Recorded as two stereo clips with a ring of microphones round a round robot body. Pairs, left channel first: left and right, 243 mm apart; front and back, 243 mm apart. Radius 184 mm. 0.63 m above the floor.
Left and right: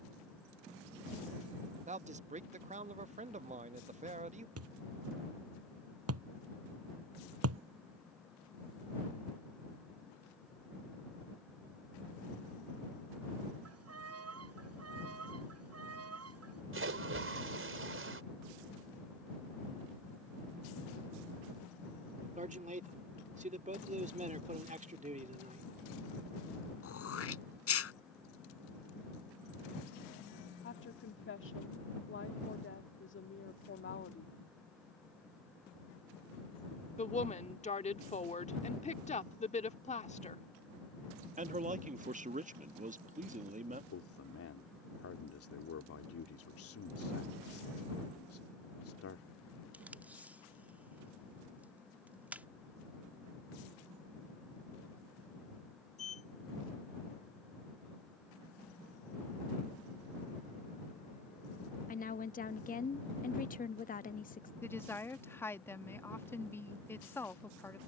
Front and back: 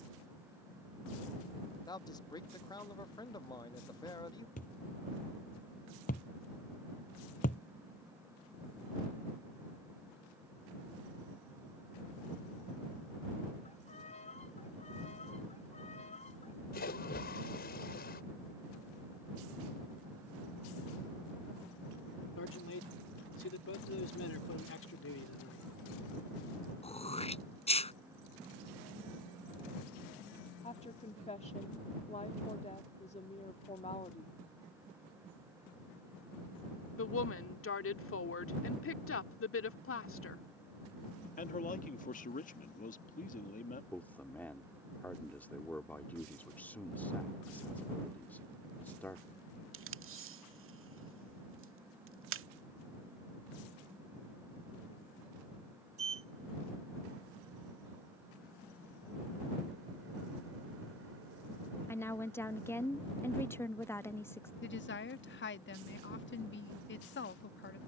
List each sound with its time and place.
1.9 s a man speaking: 60° right
4.6 s a thud: 70° right
13.7 s a violin: 70° right
16.7 s a splash: 60° right
22.4 s a man speaking: 30° right
26.8 s throat clearing: 65° left
30.6 s a woman speaking: 60° left
37.0 s a woman speaking: 30° left
41.4 s a man speaking: 40° right
43.9 s a man speaking: 85° left
49.7 s tape being pulled: 175° right
56.0 s a sliding door: 155° left
61.9 s a woman speaking: 75° left
64.6 s a woman speaking: 10° left